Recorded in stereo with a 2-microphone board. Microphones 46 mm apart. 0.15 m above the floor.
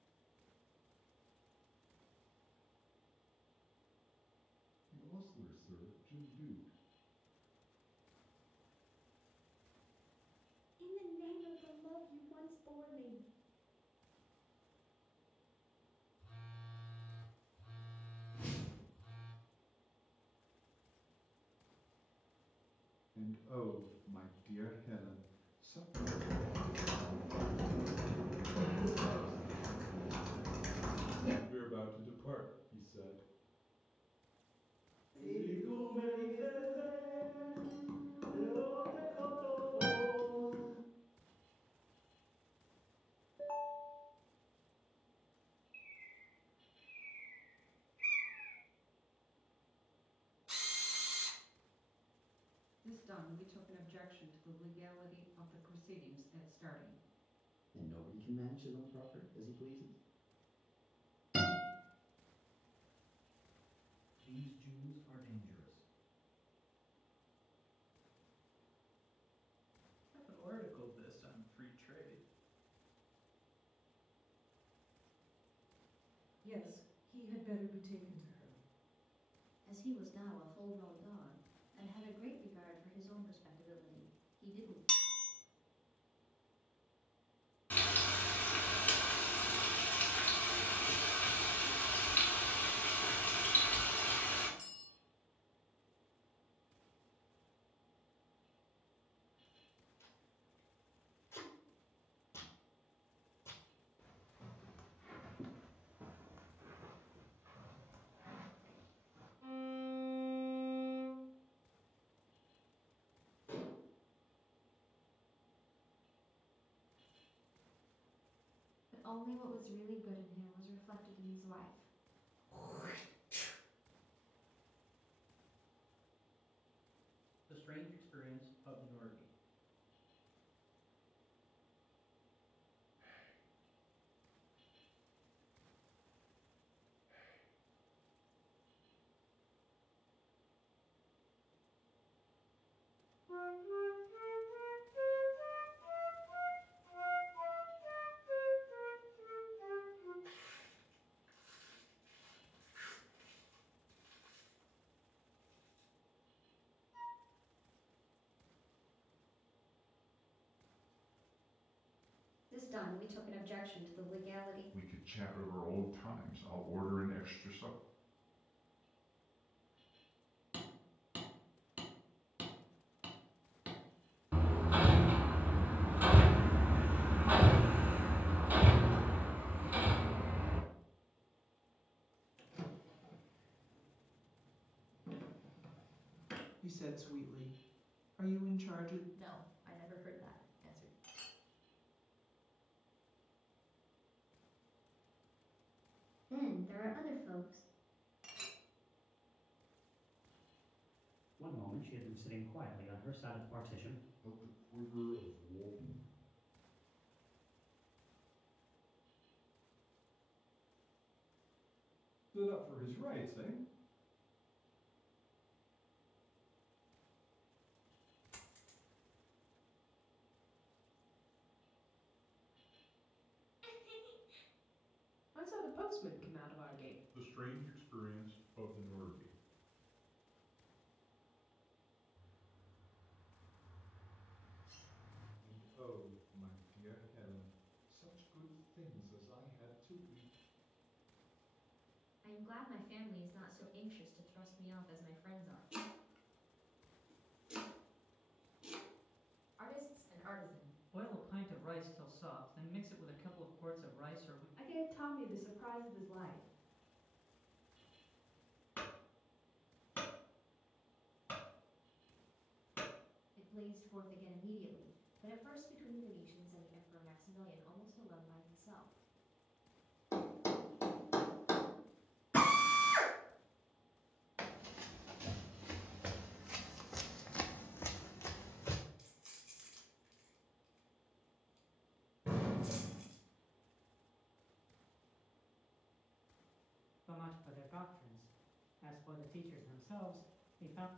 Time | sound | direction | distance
4.9 | a man speaking | 35° left (ahead or behind) | 2.5 m
10.8 | a woman speaking | 50° left (ahead or behind) | 1.8 m
16.2 | a phone buzzing | 20° left (ahead or behind) | 0.9 m
18.3 | a whoosh | 35° left (ahead or behind) | 1.2 m
23.1 | a man speaking | 30° left (ahead or behind) | 1.3 m
25.9 | typing on a keyboard | 20° right (ahead or behind) | 2 m
31.4 | a man speaking | 40° left (ahead or behind) | 2 m
35.1 | laughter | 10° left (ahead or behind) | 1.6 m
39.8 | a guitar | 25° right (ahead or behind) | 1.8 m
43.4 | a ringtone | 50° left (ahead or behind) | 0.7 m
45.7 | a bird | 25° left (ahead or behind) | 1.2 m
50.5 | a drill | 10° right (ahead or behind) | 1.0 m
52.8 | a woman speaking | 30° right (ahead or behind) | 1.5 m
57.7 | a man speaking | 30° right (ahead or behind) | 2 m
61.4 | a guitar | 20° right (ahead or behind) | 1.3 m
64.2 | a man speaking | 45° left (ahead or behind) | 2.5 m
70.1 | a man speaking | 10° left (ahead or behind) | 2 m
76.4 | a woman speaking | 25° right (ahead or behind) | 1.3 m
79.7 | a woman speaking | 5° left (ahead or behind) | 1.1 m
84.9 | a chime | 25° left (ahead or behind) | 0.6 m
87.7 | frying | 40° left (ahead or behind) | 0.9 m
94.6 | a bell | 20° right (ahead or behind) | 2 m
100.0 | tape being pulled | 80° left | 1.0 m
104.0 | footsteps | 35° left (ahead or behind) | 1.4 m
109.4 | a violin | 80° right | 1.1 m
113.5 | dishes clattering | 50° left (ahead or behind) | 1.4 m
118.9 | a woman speaking | 35° left (ahead or behind) | 1.3 m
122.5 | throat clearing | 55° left (ahead or behind) | 1.5 m
127.5 | a man speaking | 35° left (ahead or behind) | 1.5 m
133.0 | whispering | 40° right (ahead or behind) | 1.4 m
137.1 | whispering | 45° left (ahead or behind) | 2.5 m
143.3 | a flute | 80° left | 1.1 m
150.2 | crushing | 55° right (ahead or behind) | 2 m
156.9 | a flute | 20° right (ahead or behind) | 1.8 m
162.5 | a woman speaking | 40° right (ahead or behind) | 2.0 m
164.7 | a man speaking | 20° right (ahead or behind) | 1.3 m
170.5 | hammering | 35° right (ahead or behind) | 1.0 m
174.3 | hammering | 40° right (ahead or behind) | 0.6 m
182.4 | a drawer | 10° left (ahead or behind) | 1.6 m
186.6 | a woman speaking | 5° left (ahead or behind) | 1.0 m
189.2 | a woman speaking | centre (ahead or behind) | 1.2 m
191.0 | a clink | 30° left (ahead or behind) | 0.8 m
196.3 | a woman speaking | 45° right (ahead or behind) | 1.7 m
198.2 | a clink | 15° right (ahead or behind) | 0.7 m
201.4 | a man speaking | 50° left (ahead or behind) | 2 m
204.2 | a man speaking | 45° left (ahead or behind) | 2 m
205.8 | a cupboard door | 40° right (ahead or behind) | 2 m
212.3 | a man speaking | 45° left (ahead or behind) | 2 m
218.3 | a dropped coin | 45° left (ahead or behind) | 1.6 m
223.6 | a giggle | centre (ahead or behind) | 1.4 m
225.3 | a woman speaking | 15° left (ahead or behind) | 1.2 m
227.1 | a man speaking | 10° right (ahead or behind) | 1.9 m
232.2 | a bird | 55° left (ahead or behind) | 2 m
235.4 | a man speaking | 15° right (ahead or behind) | 1.3 m
242.2 | a woman speaking | 25° right (ahead or behind) | 2.5 m
245.7 | chopping | 20° right (ahead or behind) | 0.8 m
249.6 | a woman speaking | 30° right (ahead or behind) | 1.4 m
250.9 | a man speaking | 25° left (ahead or behind) | 1.2 m
254.6 | a woman speaking | 20° left (ahead or behind) | 1.9 m
258.8 | a clunk | 45° left (ahead or behind) | 1.8 m
263.4 | a woman speaking | 25° left (ahead or behind) | 1.5 m
270.1 | a thud | 85° left | 0.8 m
272.3 | a drill | 40° left (ahead or behind) | 1.4 m
274.4 | running footsteps | 50° right (ahead or behind) | 1.9 m
279.0 | keys jangling | 10° right (ahead or behind) | 1.2 m
282.2 | an explosion | 50° right (ahead or behind) | 1.7 m
287.1 | a man speaking | 25° left (ahead or behind) | 1.1 m